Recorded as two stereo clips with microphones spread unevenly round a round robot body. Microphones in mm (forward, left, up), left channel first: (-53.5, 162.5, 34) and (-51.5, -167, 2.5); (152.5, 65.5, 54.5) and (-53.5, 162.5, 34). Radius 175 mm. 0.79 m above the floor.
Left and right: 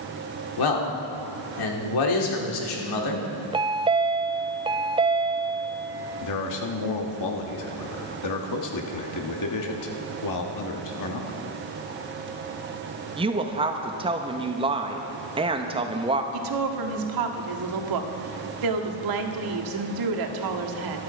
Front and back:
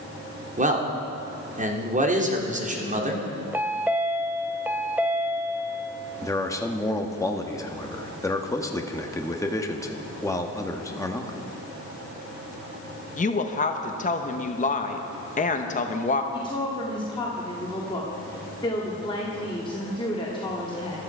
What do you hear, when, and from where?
0.6 s a man speaking: 100° left, 3 m
3.5 s a chime: 140° right, 0.7 m
6.2 s a man speaking: 55° left, 1.3 m
13.2 s a woman speaking: 45° right, 1.0 m
16.3 s a woman speaking: 100° right, 1.6 m